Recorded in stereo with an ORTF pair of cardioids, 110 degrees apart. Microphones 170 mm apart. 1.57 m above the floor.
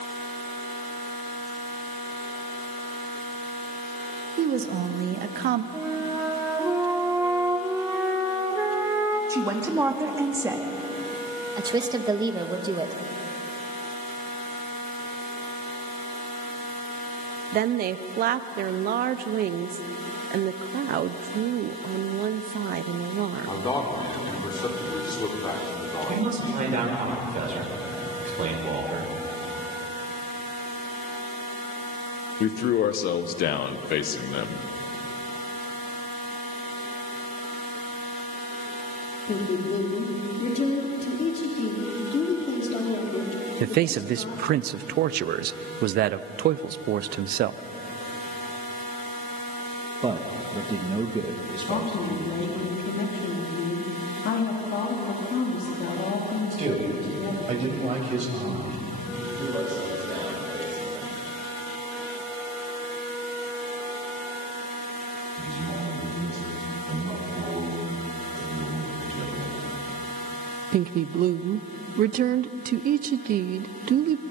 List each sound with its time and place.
4.4 s a woman speaking: 60° right, 2.5 m; by 5.6 s 75° right, 1.0 m
5.7 s a flute: 20° right, 3.5 m
9.3 s a woman speaking: 15° right, 2.5 m
11.6 s a woman speaking: 25° right, 1.8 m
17.5 s a woman speaking: 60° right, 0.9 m
23.5 s a man speaking: 25° left, 4.5 m
26.1 s a man speaking: 50° right, 4.5 m
32.4 s a man speaking: 65° left, 1.2 m
39.3 s a woman speaking: 40° left, 4 m
43.6 s a man speaking: 65° right, 0.7 m
50.0 s a man speaking: 25° right, 1.6 m
51.7 s a woman speaking: 70° left, 3.5 m
56.5 s a man speaking: 40° right, 6.5 m
59.2 s a man speaking: 25° right, 7.5 m
65.4 s a man speaking: 40° right, 9.5 m
70.7 s a woman speaking: 55° right, 0.7 m